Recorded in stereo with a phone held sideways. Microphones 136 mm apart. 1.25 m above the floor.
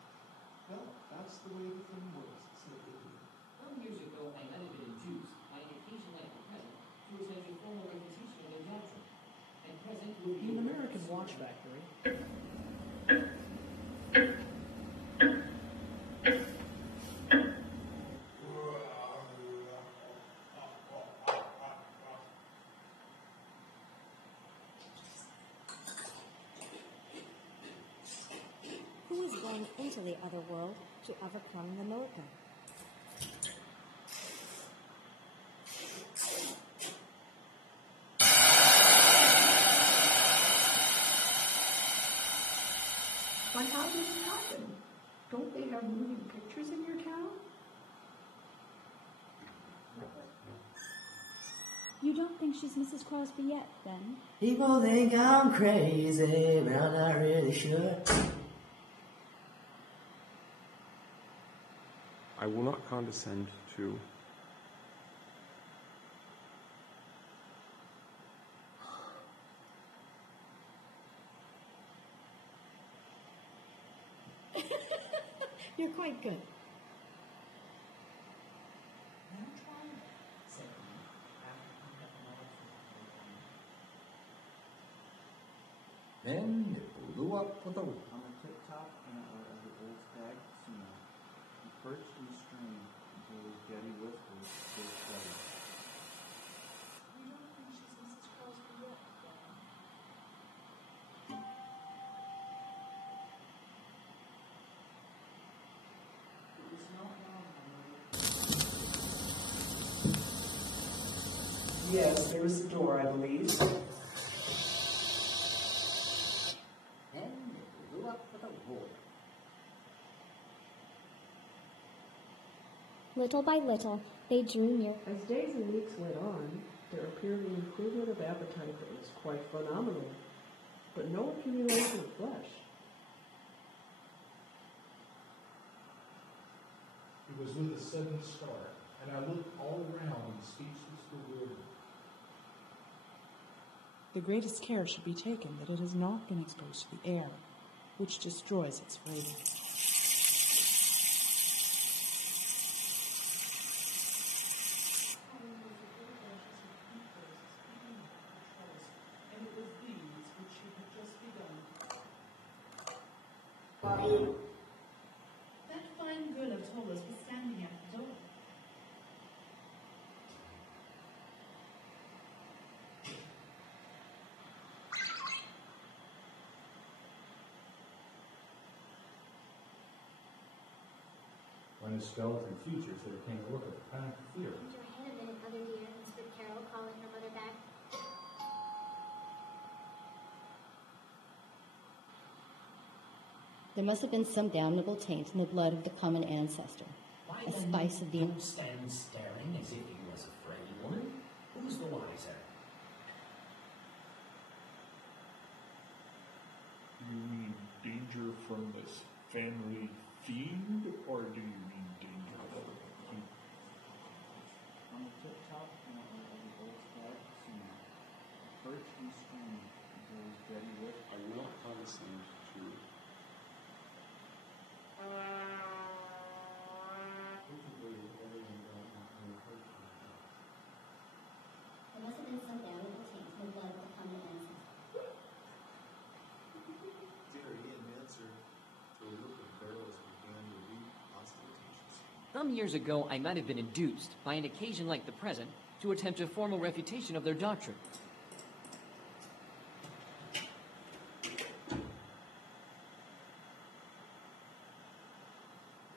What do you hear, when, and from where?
0.7 s a woman speaking: 80° left, 9 m
3.6 s a man speaking: 85° left, 6.5 m
10.4 s a man speaking: 65° right (ahead or behind), 1.4 m
12.1 s ticking: 80° right, 1.7 m
18.3 s laughter: 60° left (ahead or behind), 8 m
21.3 s a clap: 55° left (ahead or behind), 4 m
24.8 s chewing: 65° left (ahead or behind), 7.5 m
29.1 s a woman speaking: 50° right (ahead or behind), 0.7 m
32.7 s a crack: 40° right (ahead or behind), 4.5 m
34.1 s tape being pulled: 90° left, 5 m
38.2 s a hiss: 15° left (ahead or behind), 1.2 m
43.5 s a woman speaking: 10° right (ahead or behind), 3 m
49.4 s a squeak: 15° right (ahead or behind), 1.6 m
52.0 s a woman speaking: 45° left (ahead or behind), 0.5 m
54.4 s singing: 75° right (ahead or behind), 1.9 m
58.1 s a door slam: 25° left (ahead or behind), 3.5 m
62.4 s a man speaking: 15° left (ahead or behind), 0.5 m
68.8 s breathing: 30° left (ahead or behind), 3.5 m
74.3 s a giggle: 55° right (ahead or behind), 0.8 m
79.3 s a woman speaking: 85° left, 5.5 m
86.2 s a man speaking: 30° right (ahead or behind), 1.8 m
88.1 s a man speaking: 15° left (ahead or behind), 1.5 m
94.4 s a hiss: 15° right (ahead or behind), 2.5 m
97.1 s a woman speaking: 35° right (ahead or behind), 6 m
101.3 s a guitar: 60° left (ahead or behind), 3 m
106.6 s a woman speaking: 60° left (ahead or behind), 3.5 m
108.1 s a thud: 35° left (ahead or behind), 0.6 m
111.7 s a woman speaking: 85° right, 5 m
113.5 s sawing: 30° right (ahead or behind), 1.1 m
117.1 s a man speaking: 25° left (ahead or behind), 2.5 m
123.2 s a woman speaking: 40° left (ahead or behind), 0.5 m
125.1 s a woman speaking: 30° left (ahead or behind), 1.8 m
131.7 s a dropped coin: 85° left, 8.5 m
137.3 s a man speaking: 85° left, 4.5 m
144.1 s a woman speaking: 45° left (ahead or behind), 0.6 m
149.1 s a running tap: 60° right (ahead or behind), 0.6 m
155.2 s a woman speaking: 85° left, 6 m
161.8 s tapping: 60° left (ahead or behind), 4 m
163.8 s a toilet flushing: 85° right, 3.5 m
165.7 s a woman speaking: 85° left, 6 m
170.3 s a rattle: 80° left, 9 m
174.9 s a ringtone: 25° left (ahead or behind), 3.5 m
181.8 s a man speaking: 35° right (ahead or behind), 4 m
184.5 s a woman speaking: 10° right (ahead or behind), 4 m
187.9 s a doorbell: 35° right (ahead or behind), 5.5 m
193.8 s a woman speaking: 50° right (ahead or behind), 0.8 m
197.3 s a man speaking: 40° left (ahead or behind), 5.5 m
203.1 s tapping: 55° left (ahead or behind), 9.5 m
207.0 s a man speaking: 60° right (ahead or behind), 1.7 m
212.2 s writing: 40° left (ahead or behind), 4.5 m
214.9 s a man speaking: 40° left (ahead or behind), 1.9 m
221.1 s a man speaking: 65° right (ahead or behind), 1.9 m
225.0 s a trumpet: 55° left (ahead or behind), 2 m
227.5 s a man speaking: 60° left (ahead or behind), 4 m
231.9 s a woman speaking: 50° left (ahead or behind), 7.5 m
234.9 s a giggle: 75° left (ahead or behind), 8 m
237.3 s a man speaking: 20° left (ahead or behind), 3.5 m
242.3 s a man speaking: 5° right (ahead or behind), 0.6 m
247.8 s typing on a keyboard: 80° right, 3 m
251.7 s a door slam: 45° right (ahead or behind), 2.5 m